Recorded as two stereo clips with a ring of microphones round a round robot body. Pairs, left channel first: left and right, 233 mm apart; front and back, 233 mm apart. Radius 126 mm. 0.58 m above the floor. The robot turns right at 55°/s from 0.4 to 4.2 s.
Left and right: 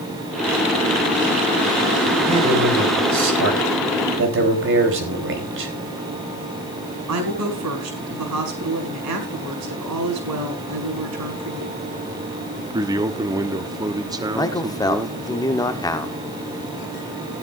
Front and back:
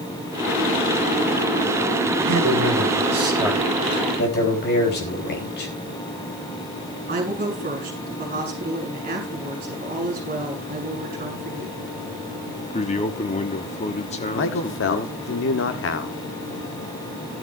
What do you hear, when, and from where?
2.3 s a man speaking: 160° right, 3.5 m; by 5.7 s 55° right, 3.5 m
7.1 s a woman speaking: 120° right, 4.5 m
12.7 s a man speaking: 30° right, 1.1 m
14.3 s a man speaking: 20° left, 1.3 m